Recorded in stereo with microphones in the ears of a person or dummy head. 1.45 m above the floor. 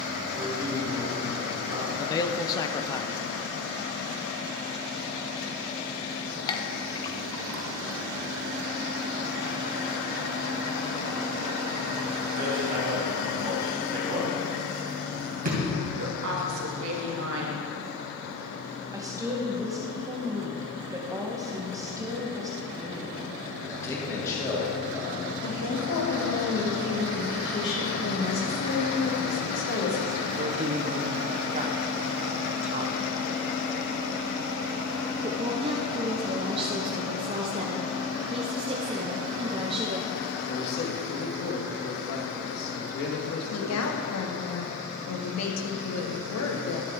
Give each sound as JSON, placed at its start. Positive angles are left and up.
{"t": 0.3, "sound": "a man speaking", "side_deg": -45, "distance_m": 3.5}
{"t": 2.0, "sound": "a man speaking", "side_deg": 20, "distance_m": 0.6}
{"t": 6.5, "sound": "a clink", "side_deg": 20, "distance_m": 0.7}
{"t": 12.4, "sound": "hammering", "side_deg": -45, "distance_m": 2.5}
{"t": 15.9, "sound": "a woman speaking", "side_deg": -75, "distance_m": 1.5}
{"t": 18.9, "sound": "a woman speaking", "side_deg": -10, "distance_m": 0.9}
{"t": 23.7, "sound": "a man speaking", "side_deg": 10, "distance_m": 1.9}
{"t": 25.4, "sound": "a woman speaking", "side_deg": 65, "distance_m": 2.0}
{"t": 30.4, "sound": "a man speaking", "side_deg": -35, "distance_m": 0.8}
{"t": 35.2, "sound": "a woman speaking", "side_deg": -30, "distance_m": 0.7}
{"t": 40.5, "sound": "a man speaking", "side_deg": 55, "distance_m": 1.4}
{"t": 43.5, "sound": "a woman speaking", "side_deg": 80, "distance_m": 1.1}